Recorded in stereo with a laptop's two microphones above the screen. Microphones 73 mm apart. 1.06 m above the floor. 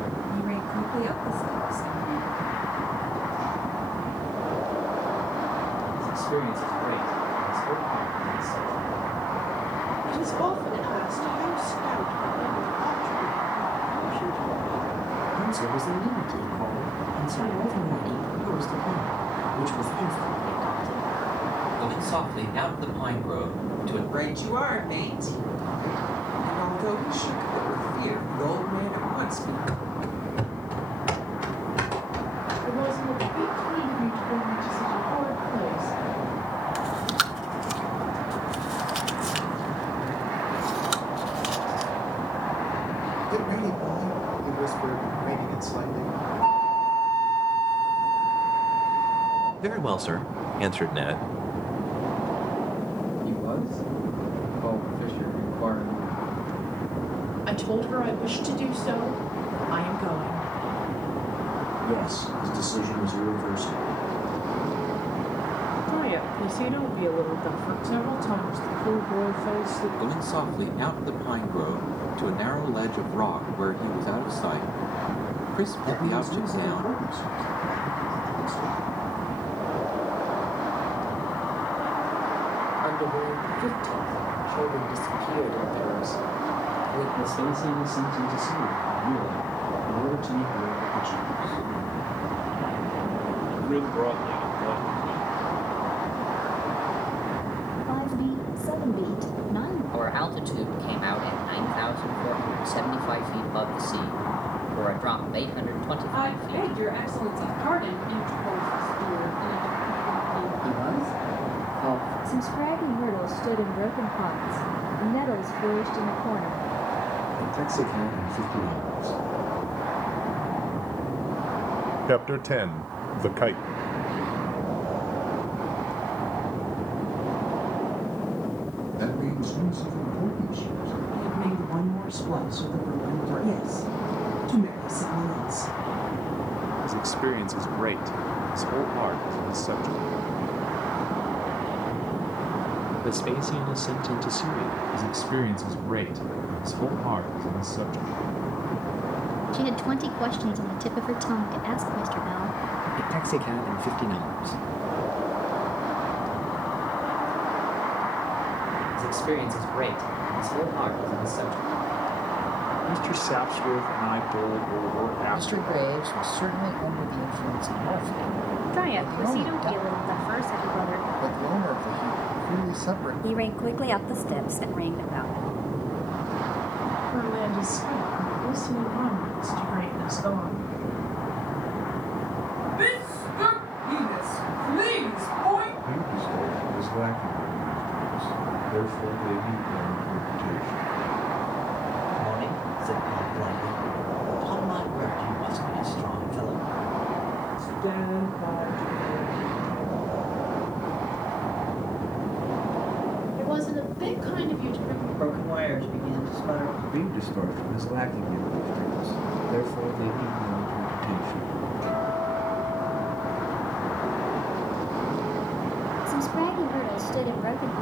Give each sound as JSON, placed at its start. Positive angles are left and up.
{"t": 0.3, "sound": "a woman speaking", "side_deg": -35, "distance_m": 5.5}
{"t": 6.0, "sound": "a man speaking", "side_deg": 50, "distance_m": 1.8}
{"t": 10.1, "sound": "a woman speaking", "side_deg": -5, "distance_m": 8.0}
{"t": 15.4, "sound": "a man speaking", "side_deg": 0, "distance_m": 8.0}
{"t": 21.8, "sound": "a man speaking", "side_deg": 20, "distance_m": 5.0}
{"t": 24.1, "sound": "a woman speaking", "side_deg": 75, "distance_m": 4.0}
{"t": 29.7, "sound": "running footsteps", "side_deg": -25, "distance_m": 1.1}
{"t": 32.6, "sound": "a woman speaking", "side_deg": 20, "distance_m": 4.0}
{"t": 36.8, "sound": "chewing", "side_deg": -5, "distance_m": 0.9}
{"t": 43.3, "sound": "a man speaking", "side_deg": 45, "distance_m": 3.0}
{"t": 46.4, "sound": "a flute", "side_deg": 45, "distance_m": 0.8}
{"t": 49.6, "sound": "a man speaking", "side_deg": -5, "distance_m": 0.8}
{"t": 53.2, "sound": "a man speaking", "side_deg": 75, "distance_m": 2.5}
{"t": 57.5, "sound": "a woman speaking", "side_deg": -10, "distance_m": 2.5}
{"t": 61.9, "sound": "a man speaking", "side_deg": 80, "distance_m": 3.0}
{"t": 65.9, "sound": "a woman speaking", "side_deg": 65, "distance_m": 1.3}
{"t": 67.8, "sound": "a woman speaking", "side_deg": 40, "distance_m": 1.5}
{"t": 70.0, "sound": "a man speaking", "side_deg": 65, "distance_m": 1.3}
{"t": 75.8, "sound": "a man speaking", "side_deg": 75, "distance_m": 3.5}
{"t": 82.8, "sound": "a woman speaking", "side_deg": 65, "distance_m": 3.0}
{"t": 87.2, "sound": "a man speaking", "side_deg": 20, "distance_m": 1.4}
{"t": 93.5, "sound": "a man speaking", "side_deg": 10, "distance_m": 1.9}
{"t": 97.9, "sound": "a woman speaking", "side_deg": 65, "distance_m": 1.0}
{"t": 99.9, "sound": "a man speaking", "side_deg": 70, "distance_m": 1.7}
{"t": 106.1, "sound": "a woman speaking", "side_deg": 45, "distance_m": 3.0}
{"t": 110.6, "sound": "a man speaking", "side_deg": -5, "distance_m": 3.0}
{"t": 112.2, "sound": "a woman speaking", "side_deg": 50, "distance_m": 0.7}
{"t": 117.4, "sound": "a man speaking", "side_deg": -40, "distance_m": 5.5}
{"t": 122.1, "sound": "a man speaking", "side_deg": -40, "distance_m": 0.6}
{"t": 129.0, "sound": "a man speaking", "side_deg": 40, "distance_m": 4.5}
{"t": 131.1, "sound": "a woman speaking", "side_deg": -5, "distance_m": 6.0}
{"t": 133.4, "sound": "a woman speaking", "side_deg": -45, "distance_m": 1.9}
{"t": 136.9, "sound": "a man speaking", "side_deg": -45, "distance_m": 0.5}
{"t": 143.0, "sound": "a man speaking", "side_deg": 10, "distance_m": 1.0}
{"t": 144.9, "sound": "a man speaking", "side_deg": -50, "distance_m": 1.1}
{"t": 149.5, "sound": "a woman speaking", "side_deg": 15, "distance_m": 0.7}
{"t": 153.0, "sound": "a man speaking", "side_deg": 25, "distance_m": 0.6}
{"t": 159.0, "sound": "a man speaking", "side_deg": -25, "distance_m": 1.6}
{"t": 162.9, "sound": "a man speaking", "side_deg": 55, "distance_m": 1.5}
{"t": 165.3, "sound": "a man speaking", "side_deg": -80, "distance_m": 0.7}
{"t": 168.7, "sound": "a woman speaking", "side_deg": -30, "distance_m": 1.2}
{"t": 171.2, "sound": "a man speaking", "side_deg": -75, "distance_m": 0.9}
{"t": 173.2, "sound": "a woman speaking", "side_deg": 30, "distance_m": 0.9}
{"t": 177.1, "sound": "a woman speaking", "side_deg": -15, "distance_m": 7.5}
{"t": 182.8, "sound": "a shout", "side_deg": -35, "distance_m": 3.5}
{"t": 185.8, "sound": "a man speaking", "side_deg": -20, "distance_m": 5.0}
{"t": 192.1, "sound": "a man speaking", "side_deg": -5, "distance_m": 4.0}
{"t": 197.6, "sound": "a woman speaking", "side_deg": 55, "distance_m": 1.1}
{"t": 203.4, "sound": "a woman speaking", "side_deg": 0, "distance_m": 5.5}
{"t": 205.2, "sound": "a man speaking", "side_deg": -15, "distance_m": 7.5}
{"t": 206.9, "sound": "a man speaking", "side_deg": -50, "distance_m": 1.7}
{"t": 211.8, "sound": "a guitar", "side_deg": -45, "distance_m": 3.5}
{"t": 216.1, "sound": "a woman speaking", "side_deg": 50, "distance_m": 1.6}